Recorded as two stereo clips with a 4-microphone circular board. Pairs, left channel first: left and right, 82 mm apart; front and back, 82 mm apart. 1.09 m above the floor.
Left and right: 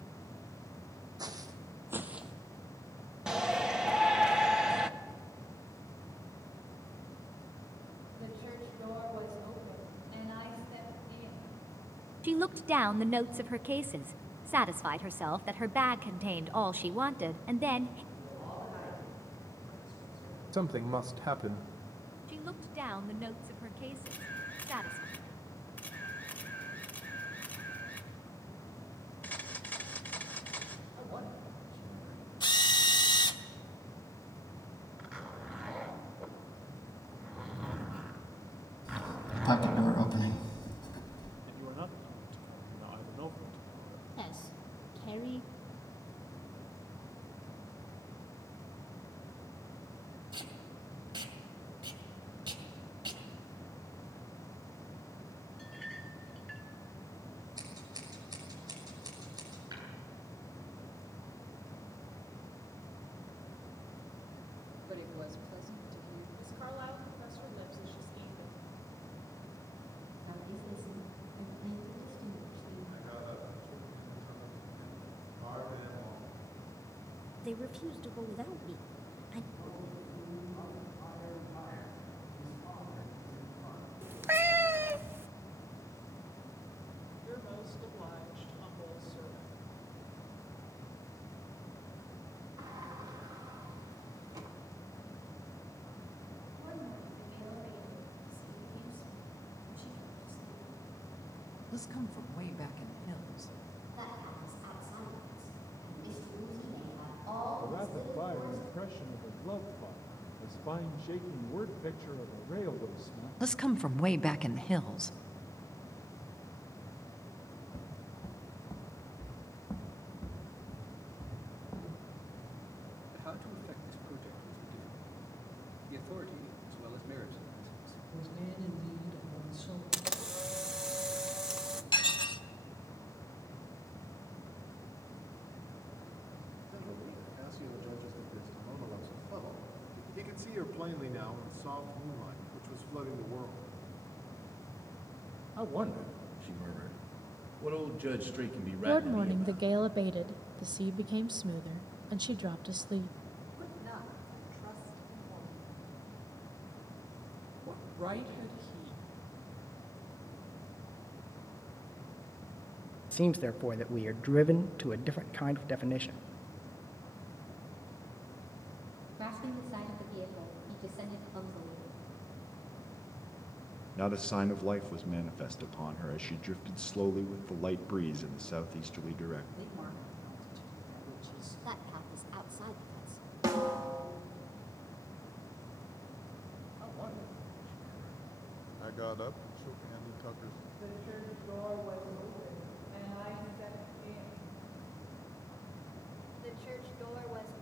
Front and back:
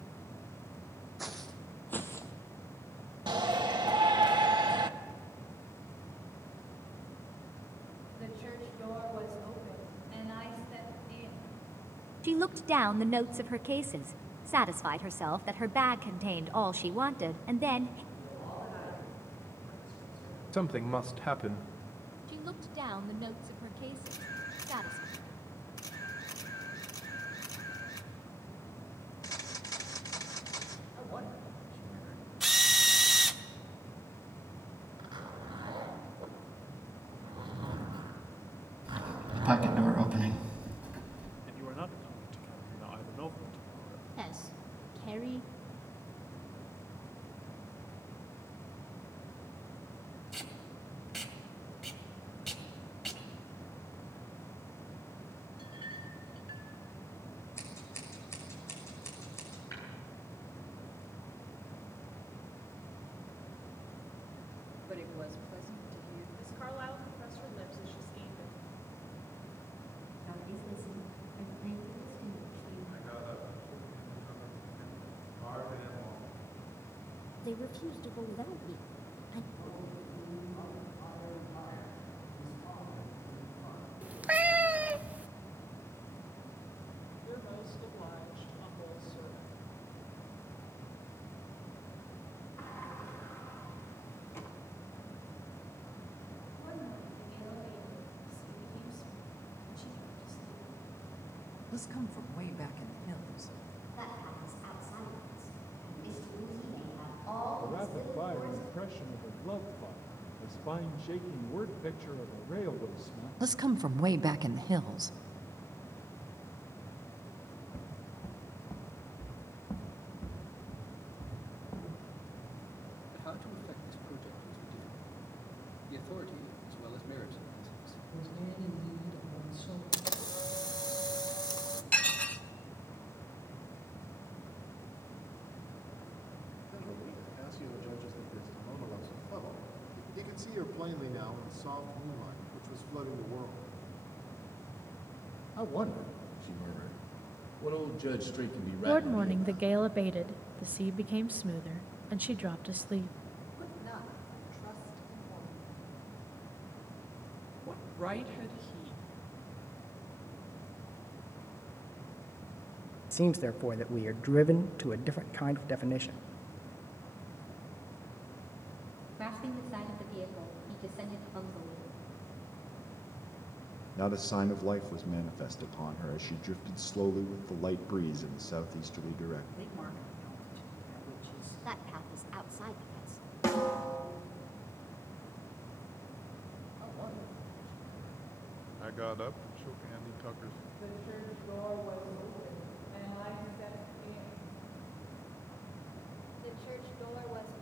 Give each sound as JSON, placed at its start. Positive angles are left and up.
{"t": 1.2, "sound": "footsteps", "azimuth_deg": -90, "distance_m": 1.9}
{"t": 3.3, "sound": "a shout", "azimuth_deg": -170, "distance_m": 1.3}
{"t": 8.2, "sound": "a woman speaking", "azimuth_deg": -90, "distance_m": 6.5}
{"t": 12.2, "sound": "a woman speaking", "azimuth_deg": -140, "distance_m": 0.5}
{"t": 18.1, "sound": "a man speaking", "azimuth_deg": -15, "distance_m": 8.0}
{"t": 20.5, "sound": "a man speaking", "azimuth_deg": -75, "distance_m": 0.9}
{"t": 22.3, "sound": "a woman speaking", "azimuth_deg": -160, "distance_m": 0.8}
{"t": 24.1, "sound": "a camera shutter", "azimuth_deg": 25, "distance_m": 1.3}
{"t": 30.9, "sound": "a man speaking", "azimuth_deg": -75, "distance_m": 5.0}
{"t": 32.4, "sound": "a drill", "azimuth_deg": 90, "distance_m": 1.1}
{"t": 35.0, "sound": "a zipper", "azimuth_deg": -170, "distance_m": 4.0}
{"t": 38.9, "sound": "a sliding door", "azimuth_deg": 105, "distance_m": 1.6}
{"t": 41.5, "sound": "a man speaking", "azimuth_deg": -90, "distance_m": 1.2}
{"t": 44.2, "sound": "a woman speaking", "azimuth_deg": 100, "distance_m": 0.9}
{"t": 50.3, "sound": "tape being pulled", "azimuth_deg": -85, "distance_m": 2.5}
{"t": 55.6, "sound": "a clink", "azimuth_deg": 180, "distance_m": 3.5}
{"t": 57.6, "sound": "scissors", "azimuth_deg": -55, "distance_m": 6.0}
{"t": 59.7, "sound": "tapping", "azimuth_deg": -50, "distance_m": 9.0}
{"t": 64.9, "sound": "a woman speaking", "azimuth_deg": -115, "distance_m": 2.0}
{"t": 66.3, "sound": "a woman speaking", "azimuth_deg": -80, "distance_m": 4.5}
{"t": 70.2, "sound": "a woman speaking", "azimuth_deg": -65, "distance_m": 6.5}
{"t": 72.9, "sound": "a man speaking", "azimuth_deg": -65, "distance_m": 9.5}
{"t": 77.4, "sound": "a woman speaking", "azimuth_deg": -10, "distance_m": 1.1}
{"t": 79.5, "sound": "a man speaking", "azimuth_deg": 15, "distance_m": 9.0}
{"t": 84.0, "sound": "a cat meowing", "azimuth_deg": -125, "distance_m": 0.5}
{"t": 87.2, "sound": "a woman speaking", "azimuth_deg": 0, "distance_m": 4.0}
{"t": 92.6, "sound": "a sliding door", "azimuth_deg": -55, "distance_m": 2.5}
{"t": 96.6, "sound": "a woman speaking", "azimuth_deg": -25, "distance_m": 8.0}
{"t": 101.7, "sound": "a woman speaking", "azimuth_deg": 50, "distance_m": 1.5}
{"t": 104.0, "sound": "a woman speaking", "azimuth_deg": -50, "distance_m": 6.5}
{"t": 107.6, "sound": "a man speaking", "azimuth_deg": 45, "distance_m": 1.0}
{"t": 113.4, "sound": "a woman speaking", "azimuth_deg": 170, "distance_m": 0.7}
{"t": 117.7, "sound": "footsteps", "azimuth_deg": 50, "distance_m": 2.0}
{"t": 123.1, "sound": "a man speaking", "azimuth_deg": -35, "distance_m": 1.8}
{"t": 128.1, "sound": "a woman speaking", "azimuth_deg": 5, "distance_m": 5.5}
{"t": 129.9, "sound": "a camera shutter", "azimuth_deg": -10, "distance_m": 0.9}
{"t": 131.9, "sound": "dishes clattering", "azimuth_deg": 70, "distance_m": 0.9}
{"t": 136.7, "sound": "a man speaking", "azimuth_deg": -45, "distance_m": 3.0}
{"t": 140.2, "sound": "a man speaking", "azimuth_deg": -155, "distance_m": 2.0}
{"t": 145.6, "sound": "a man speaking", "azimuth_deg": -25, "distance_m": 1.5}
{"t": 148.8, "sound": "a woman speaking", "azimuth_deg": -110, "distance_m": 0.7}
{"t": 153.6, "sound": "a woman speaking", "azimuth_deg": -35, "distance_m": 4.0}
{"t": 157.7, "sound": "a woman speaking", "azimuth_deg": -80, "distance_m": 2.0}
{"t": 163.1, "sound": "a man speaking", "azimuth_deg": 30, "distance_m": 0.5}
{"t": 169.2, "sound": "a woman speaking", "azimuth_deg": -110, "distance_m": 2.5}
{"t": 174.0, "sound": "a man speaking", "azimuth_deg": 15, "distance_m": 1.0}
{"t": 179.5, "sound": "a man speaking", "azimuth_deg": -65, "distance_m": 3.5}
{"t": 181.7, "sound": "a woman speaking", "azimuth_deg": -105, "distance_m": 1.1}
{"t": 183.4, "sound": "a snare drum", "azimuth_deg": -50, "distance_m": 2.5}
{"t": 186.8, "sound": "a man speaking", "azimuth_deg": -155, "distance_m": 5.0}
{"t": 188.8, "sound": "a man speaking", "azimuth_deg": 110, "distance_m": 0.6}
{"t": 190.8, "sound": "a woman speaking", "azimuth_deg": -25, "distance_m": 4.5}
{"t": 196.4, "sound": "a woman speaking", "azimuth_deg": 0, "distance_m": 3.5}